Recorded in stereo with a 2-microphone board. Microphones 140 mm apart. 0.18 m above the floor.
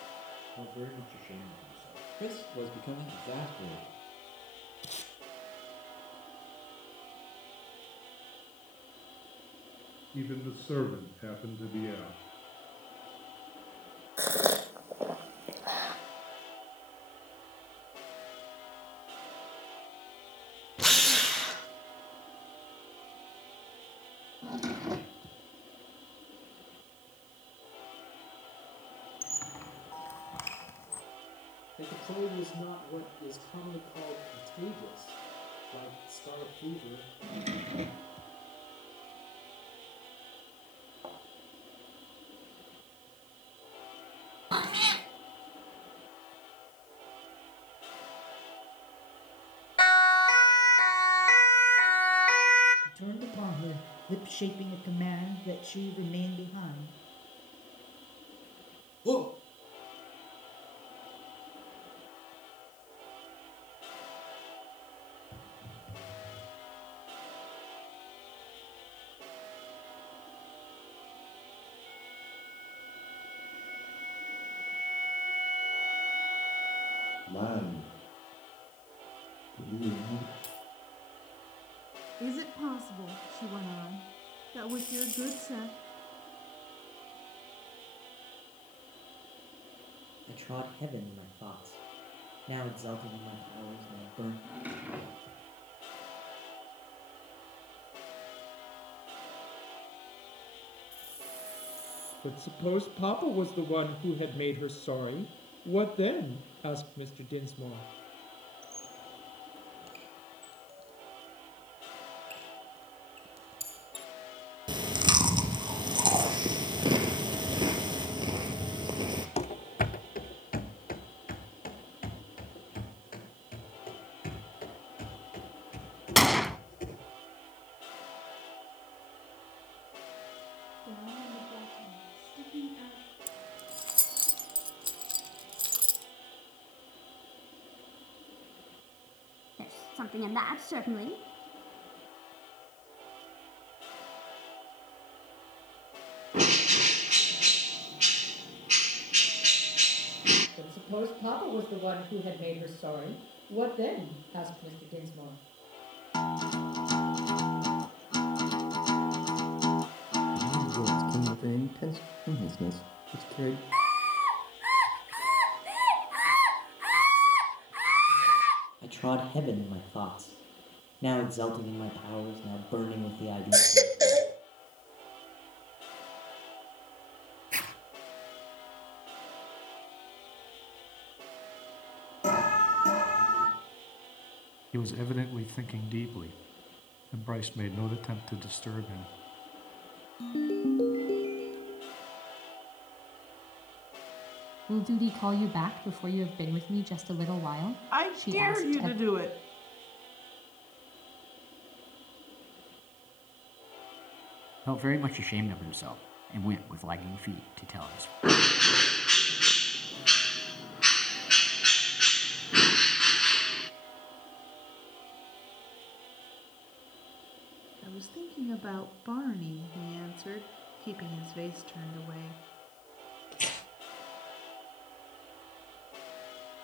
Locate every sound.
0.6 s a man speaking: 45° right (ahead or behind), 4.5 m; by 2.1 s 60° right (ahead or behind), 4.5 m
2.2 s a man speaking: 75° left (ahead or behind), 5 m
4.8 s tape being pulled: 55° left (ahead or behind), 1.9 m
10.1 s a man speaking: 15° left (ahead or behind), 3.5 m
14.2 s a gasp: 15° right (ahead or behind), 2 m
20.8 s a drill: centre (ahead or behind), 4.5 m
24.4 s a drawer: 25° right (ahead or behind), 2 m
29.2 s a squeak: 15° left (ahead or behind), 0.9 m
31.8 s a man speaking: 80° left, 7 m
37.2 s a drawer: 50° right (ahead or behind), 1.6 m
41.0 s a thud: 45° right (ahead or behind), 8.5 m
44.5 s a cat meowing: 40° right (ahead or behind), 0.6 m
49.8 s a siren: 35° left (ahead or behind), 3.5 m; by 52.8 s 5° left (ahead or behind), 3.5 m
52.9 s a man speaking: 60° left (ahead or behind), 3 m
59.0 s a shout: 40° left (ahead or behind), 3.5 m
65.3 s footsteps: 70° left (ahead or behind), 4.5 m; by 66.5 s 65° left (ahead or behind), 3 m
71.9 s a flute: 70° right (ahead or behind), 3 m
77.3 s a man speaking: 45° left (ahead or behind), 9 m
80.4 s a dropped coin: 35° left (ahead or behind), 2.5 m
82.2 s a woman speaking: 25° right (ahead or behind), 1.8 m
84.7 s a rattle: 75° left (ahead or behind), 4 m
90.3 s a man speaking: 40° right (ahead or behind), 4 m
94.4 s a drawer: 10° right (ahead or behind), 6.5 m
100.9 s keys jangling: 45° left (ahead or behind), 6 m
102.2 s a woman speaking: 45° left (ahead or behind), 2 m
108.6 s a squeak: 45° right (ahead or behind), 1.6 m
114.7 s chewing: 30° right (ahead or behind), 2 m
119.4 s running footsteps: 50° left (ahead or behind), 0.6 m; by 127.1 s 75° left (ahead or behind), 10 m
126.2 s a gunshot: centre (ahead or behind), 0.6 m
130.8 s a woman speaking: 65° right (ahead or behind), 3.5 m
133.3 s keys jangling: 35° right (ahead or behind), 1.1 m
139.6 s a woman speaking: 25° right (ahead or behind), 1.3 m
146.3 s a bird: 55° right (ahead or behind), 0.6 m
150.6 s a woman speaking: 75° right (ahead or behind), 7 m
156.1 s a guitar: 30° left (ahead or behind), 0.6 m
160.3 s a man speaking: 30° left (ahead or behind), 3 m
163.7 s a scream: 15° right (ahead or behind), 3 m
168.8 s a man speaking: 45° left (ahead or behind), 5 m
173.5 s a baby crying: 25° right (ahead or behind), 0.9 m
177.5 s a zipper: 65° right (ahead or behind), 3 m
182.2 s an alarm: 60° left (ahead or behind), 7 m
184.7 s a man speaking: 10° left (ahead or behind), 1.2 m
190.2 s a ringtone: 40° left (ahead or behind), 1.5 m
194.7 s a woman speaking: 25° right (ahead or behind), 1.1 m
197.9 s a woman speaking: 20° right (ahead or behind), 1.7 m
204.7 s a man speaking: 15° right (ahead or behind), 1.3 m
208.2 s a bird: centre (ahead or behind), 0.6 m
217.8 s a woman speaking: 10° right (ahead or behind), 2.5 m
223.3 s tearing paper: 65° left (ahead or behind), 4 m